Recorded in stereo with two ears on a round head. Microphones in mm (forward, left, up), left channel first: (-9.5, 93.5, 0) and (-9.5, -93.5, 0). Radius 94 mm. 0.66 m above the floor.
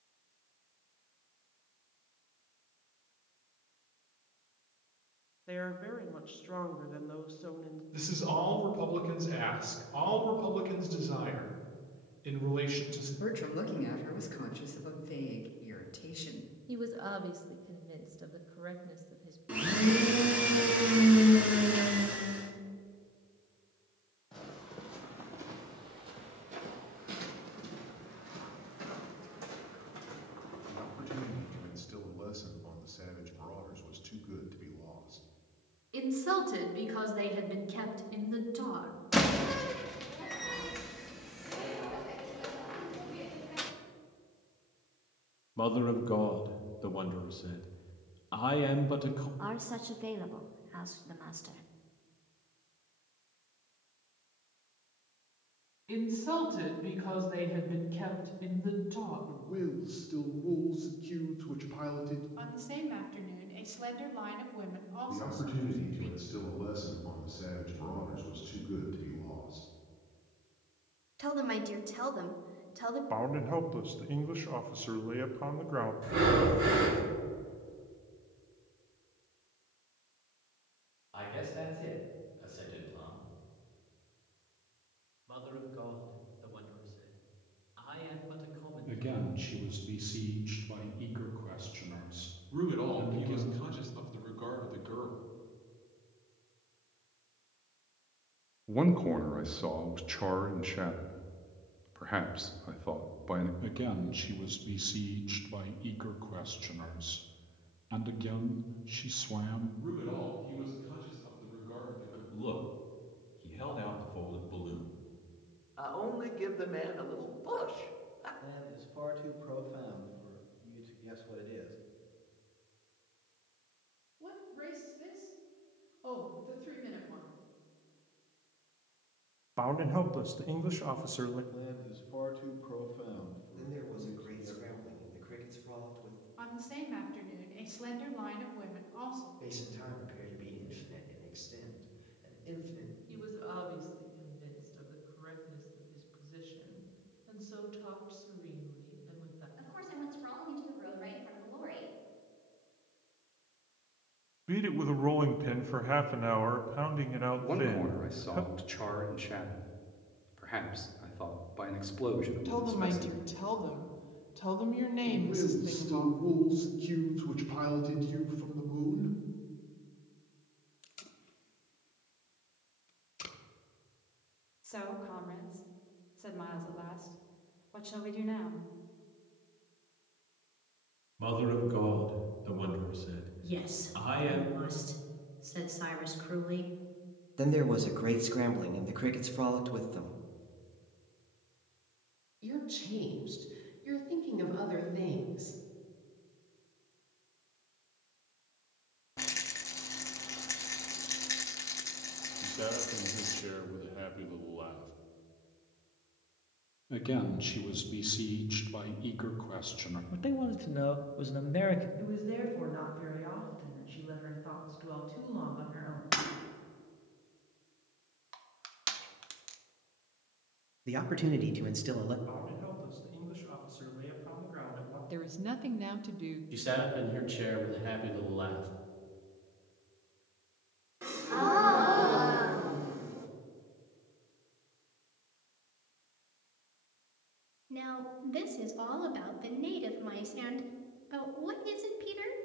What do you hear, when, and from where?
5.5 s a woman speaking: 5° left (ahead or behind), 0.8 m
7.9 s a man speaking: 45° right (ahead or behind), 2 m
13.2 s a woman speaking: 45° left (ahead or behind), 1.0 m
16.7 s a woman speaking: 20° right (ahead or behind), 0.7 m
19.5 s a blender: 5° right (ahead or behind), 1.2 m
24.3 s footsteps: 5° left (ahead or behind), 1.8 m; by 31.7 s 80° right, 3.5 m
30.7 s a man speaking: 15° right (ahead or behind), 1.2 m
35.9 s a woman speaking: 60° right (ahead or behind), 1.6 m
39.1 s a door slam: centre (ahead or behind), 0.7 m
45.6 s a man speaking: 20° left (ahead or behind), 0.6 m
49.4 s a woman speaking: 10° right (ahead or behind), 0.6 m
55.9 s a woman speaking: 10° right (ahead or behind), 3.5 m
59.3 s a man speaking: centre (ahead or behind), 1.1 m
62.4 s a woman speaking: 30° right (ahead or behind), 1.4 m
65.1 s a man speaking: 15° left (ahead or behind), 1.6 m
71.2 s a woman speaking: 55° right (ahead or behind), 1.1 m
73.1 s a man speaking: 10° right (ahead or behind), 0.7 m
76.0 s breathing: 65° right (ahead or behind), 2.5 m
81.1 s a man speaking: 30° right (ahead or behind), 3.5 m
85.3 s a man speaking: 75° right (ahead or behind), 2 m
88.9 s a man speaking: 45° right (ahead or behind), 1.0 m
92.5 s a man speaking: 30° right (ahead or behind), 1.8 m
98.7 s a man speaking: 5° right (ahead or behind), 0.5 m
103.6 s a man speaking: 25° right (ahead or behind), 0.7 m
109.8 s a man speaking: 60° right (ahead or behind), 2.5 m
112.3 s a man speaking: 30° left (ahead or behind), 1.1 m
115.8 s a man speaking: centre (ahead or behind), 1.6 m
118.4 s a man speaking: 25° right (ahead or behind), 1.5 m
124.2 s a woman speaking: 35° right (ahead or behind), 1.7 m
129.6 s a man speaking: 15° right (ahead or behind), 0.5 m
131.5 s a man speaking: 25° left (ahead or behind), 0.9 m
133.6 s a man speaking: 55° right (ahead or behind), 2 m
136.4 s a woman speaking: 5° right (ahead or behind), 2.0 m
139.4 s a man speaking: 40° right (ahead or behind), 3 m
143.1 s a woman speaking: 75° right (ahead or behind), 2.5 m
149.6 s a woman speaking: 70° right (ahead or behind), 3.5 m
154.5 s a man speaking: 15° right (ahead or behind), 0.5 m
157.4 s a man speaking: 5° left (ahead or behind), 1.2 m
162.4 s a woman speaking: 30° left (ahead or behind), 0.9 m
165.1 s a man speaking: 30° right (ahead or behind), 1.7 m
170.8 s tape being pulled: 40° left (ahead or behind), 0.7 m
174.6 s a woman speaking: 5° left (ahead or behind), 1.5 m
181.2 s a man speaking: 50° right (ahead or behind), 2 m
183.4 s a woman speaking: 50° right (ahead or behind), 2 m
187.4 s a man speaking: 25° right (ahead or behind), 0.8 m
192.4 s a woman speaking: 50° right (ahead or behind), 2.5 m
199.2 s a rattle: 15° left (ahead or behind), 0.5 m
202.4 s a man speaking: 25° right (ahead or behind), 0.8 m
206.9 s a man speaking: 20° left (ahead or behind), 0.8 m
210.1 s a man speaking: 35° left (ahead or behind), 0.6 m
212.0 s a woman speaking: 60° right (ahead or behind), 2 m
216.1 s breaking glass: centre (ahead or behind), 1.7 m
218.3 s crushing: 65° right (ahead or behind), 0.7 m
220.9 s a man speaking: 40° right (ahead or behind), 0.7 m
222.3 s a man speaking: 75° right (ahead or behind), 3.5 m
225.1 s a woman speaking: 30° right (ahead or behind), 0.5 m
226.5 s a man speaking: 55° right (ahead or behind), 1.3 m
231.0 s a gasp: 15° right (ahead or behind), 0.9 m
237.7 s a woman speaking: 55° right (ahead or behind), 1.2 m